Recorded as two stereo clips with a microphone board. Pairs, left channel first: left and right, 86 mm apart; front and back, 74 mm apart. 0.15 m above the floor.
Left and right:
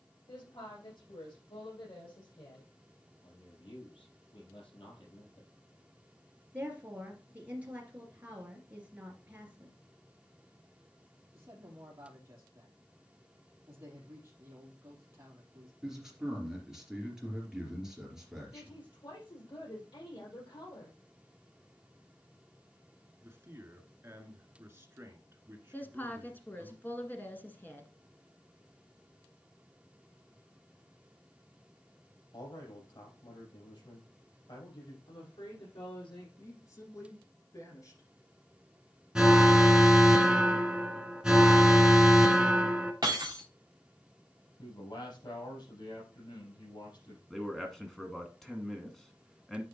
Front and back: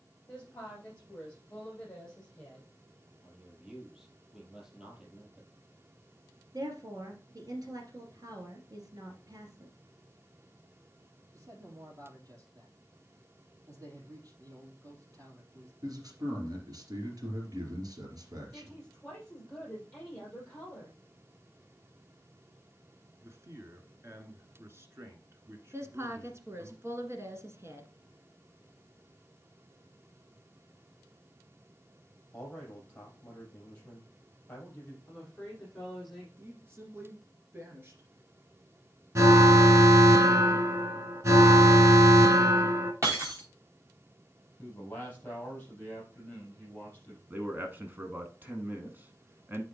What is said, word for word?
His pockets were as full of it as his head. On your views, we must not admit them. Therefore, the intellectual power is not passive. He said no more about it just then, as they had reached the old ghost town of Booth. His experiment is stated to have given satisfaction. It tastes twice as good as any other color. The fear and restraint which... His pockets were as full of it as his head. All right, old top, muttered the Englishman. I will give you... I'm afraid the fellows ain't he simply vanished. Through the last hours of the afternoon, he watched it. They were absent for about ten minutes, and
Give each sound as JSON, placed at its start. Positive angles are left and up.
{"t": 0.3, "sound": "a woman speaking", "azimuth_deg": 70, "distance_m": 5.5}
{"t": 3.2, "sound": "a man speaking", "azimuth_deg": 95, "distance_m": 4.0}
{"t": 6.5, "sound": "a woman speaking", "azimuth_deg": -160, "distance_m": 3.0}
{"t": 11.3, "sound": "a man speaking", "azimuth_deg": -150, "distance_m": 4.0}
{"t": 15.8, "sound": "a man speaking", "azimuth_deg": -170, "distance_m": 3.5}
{"t": 18.5, "sound": "a woman speaking", "azimuth_deg": 80, "distance_m": 4.5}
{"t": 23.2, "sound": "a man speaking", "azimuth_deg": -145, "distance_m": 1.5}
{"t": 25.7, "sound": "a woman speaking", "azimuth_deg": 150, "distance_m": 1.4}
{"t": 32.3, "sound": "a man speaking", "azimuth_deg": 70, "distance_m": 5.5}
{"t": 35.1, "sound": "a woman speaking", "azimuth_deg": 85, "distance_m": 6.0}
{"t": 36.4, "sound": "a woman speaking", "azimuth_deg": 125, "distance_m": 2.0}
{"t": 39.1, "sound": "an alarm", "azimuth_deg": -170, "distance_m": 1.0}
{"t": 43.0, "sound": "breaking glass", "azimuth_deg": -135, "distance_m": 3.0}
{"t": 44.6, "sound": "a man speaking", "azimuth_deg": 70, "distance_m": 5.5}
{"t": 47.3, "sound": "a man speaking", "azimuth_deg": 170, "distance_m": 1.1}